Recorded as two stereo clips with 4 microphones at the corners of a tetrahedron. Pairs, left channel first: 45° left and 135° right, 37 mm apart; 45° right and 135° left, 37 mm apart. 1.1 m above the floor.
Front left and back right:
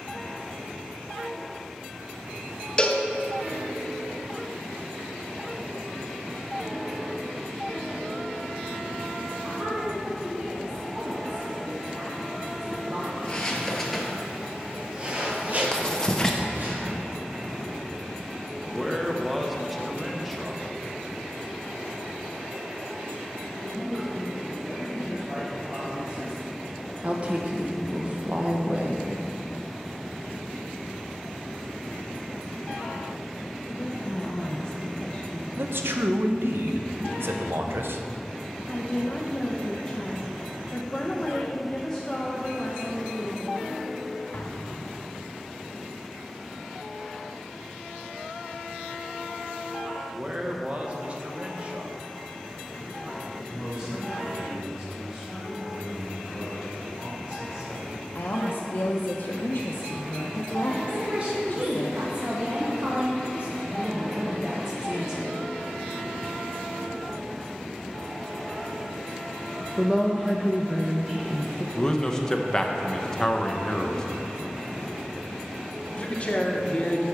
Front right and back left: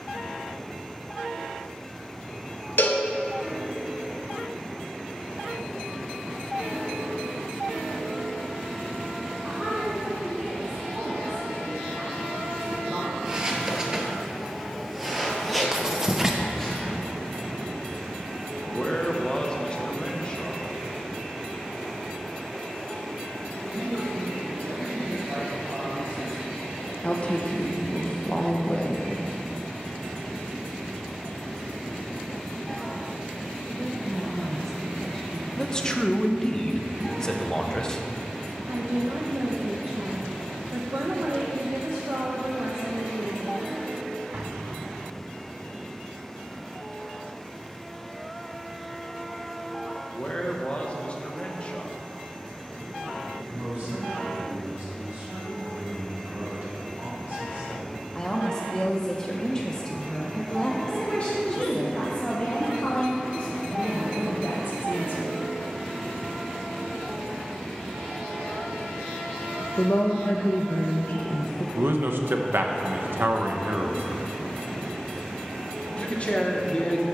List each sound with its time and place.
2.8 s a cowbell: 20° right, 0.7 m
9.4 s a woman speaking: 165° right, 1.3 m
13.2 s footsteps: 95° left, 1.2 m; by 16.7 s 130° right, 1.9 m
15.7 s writing: 85° left, 0.8 m
18.7 s a man speaking: 45° right, 0.7 m
23.6 s a man speaking: 165° left, 1.4 m
27.0 s a woman speaking: 90° right, 0.8 m
33.7 s a woman speaking: 40° left, 0.6 m
35.6 s a man speaking: 120° right, 0.6 m
38.7 s a woman speaking: 120° left, 0.6 m
44.3 s an explosion: 90° left, 0.5 m
50.1 s a man speaking: 90° right, 0.8 m
53.5 s a man speaking: 155° left, 2.5 m
58.1 s a woman speaking: 25° left, 0.5 m
60.9 s a woman speaking: 90° right, 0.8 m
63.6 s a woman speaking: 65° right, 1.8 m
69.8 s a woman speaking: 50° right, 0.5 m
71.8 s a man speaking: 115° left, 0.6 m
76.0 s a man speaking: straight ahead, 0.8 m